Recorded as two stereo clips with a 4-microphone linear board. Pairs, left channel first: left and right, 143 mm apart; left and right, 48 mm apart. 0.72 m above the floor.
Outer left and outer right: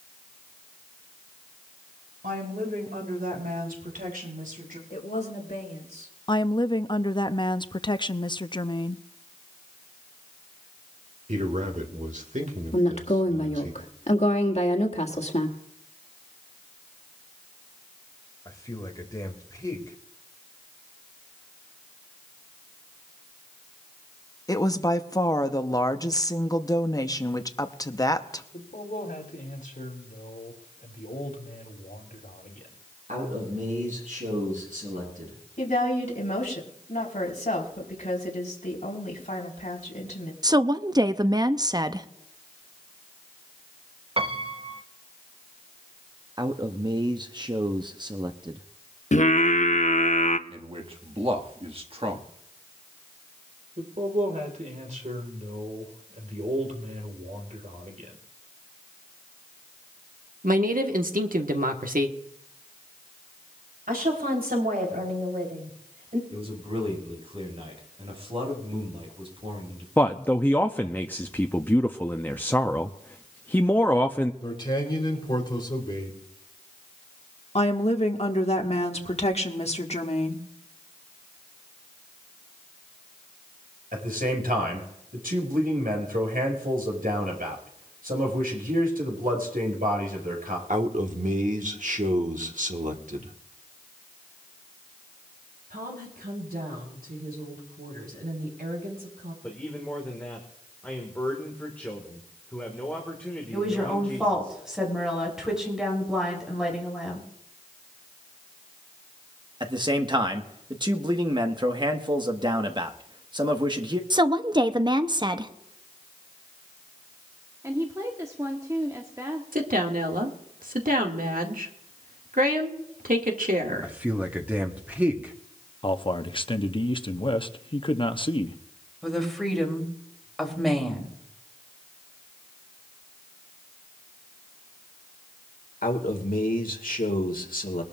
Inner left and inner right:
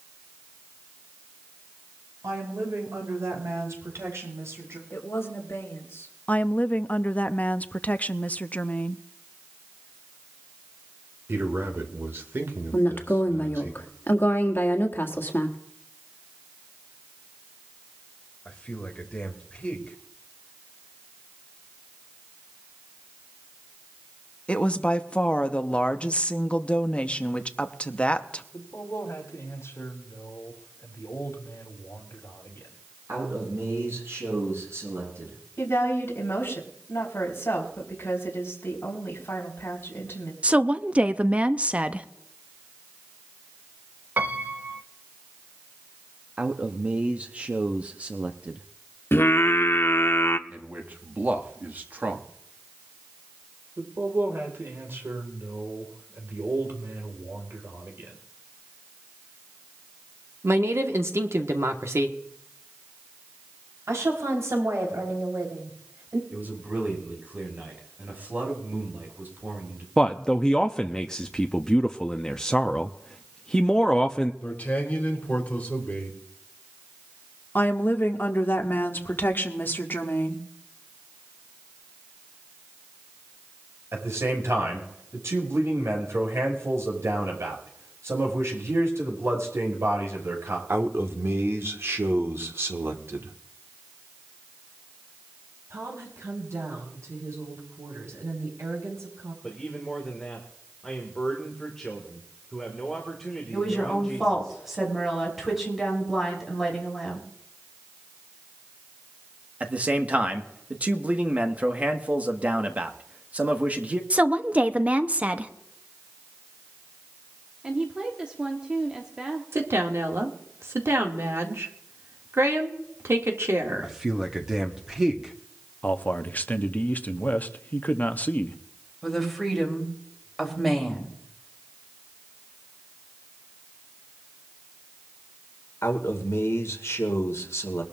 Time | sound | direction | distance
2.2 | a woman speaking | 80° right | 5 m
4.9 | a woman speaking | 50° left (ahead or behind) | 4 m
6.3 | a woman speaking | 30° left (ahead or behind) | 0.5 m
11.3 | a man speaking | 55° right (ahead or behind) | 2 m
12.7 | a woman speaking | 45° left (ahead or behind) | 1.7 m
18.4 | a man speaking | 25° left (ahead or behind) | 2.5 m
24.5 | a woman speaking | 25° left (ahead or behind) | 0.8 m
28.5 | a man speaking | 55° left (ahead or behind) | 6 m
33.1 | a man speaking | 60° right (ahead or behind) | 9.5 m
35.6 | a woman speaking | 50° left (ahead or behind) | 4 m
40.4 | a woman speaking | 25° right (ahead or behind) | 0.6 m
44.2 | a piano | 40° right (ahead or behind) | 0.7 m
46.4 | a man speaking | 30° right (ahead or behind) | 0.7 m
49.1 | singing | 55° left (ahead or behind) | 0.6 m
50.5 | a man speaking | 40° right (ahead or behind) | 1.5 m
53.8 | a man speaking | 55° right (ahead or behind) | 3.5 m
60.4 | a man speaking | 65° right (ahead or behind) | 1.3 m
63.9 | a woman speaking | 75° right (ahead or behind) | 3.5 m
66.3 | a man speaking | 40° right (ahead or behind) | 6 m
70.0 | a man speaking | 10° left (ahead or behind) | 0.5 m
74.4 | a man speaking | 30° left (ahead or behind) | 3.5 m
77.5 | a woman speaking | 45° left (ahead or behind) | 1.6 m
83.9 | a man speaking | 70° right (ahead or behind) | 5 m
90.7 | a man speaking | 60° right (ahead or behind) | 1.6 m
95.7 | a woman speaking | 75° right (ahead or behind) | 4.5 m
99.4 | a man speaking | 10° left (ahead or behind) | 1.9 m
103.5 | a woman speaking | 5° right (ahead or behind) | 6 m
109.6 | a man speaking | 30° right (ahead or behind) | 1.2 m
114.1 | a woman speaking | 30° right (ahead or behind) | 0.7 m
117.6 | a woman speaking | 20° right (ahead or behind) | 1.2 m
119.5 | a woman speaking | 65° right (ahead or behind) | 2.0 m
123.8 | a man speaking | 10° right (ahead or behind) | 0.9 m
125.8 | a man speaking | 35° left (ahead or behind) | 0.8 m
129.0 | a woman speaking | centre (ahead or behind) | 3 m
135.8 | a man speaking | 70° left (ahead or behind) | 2 m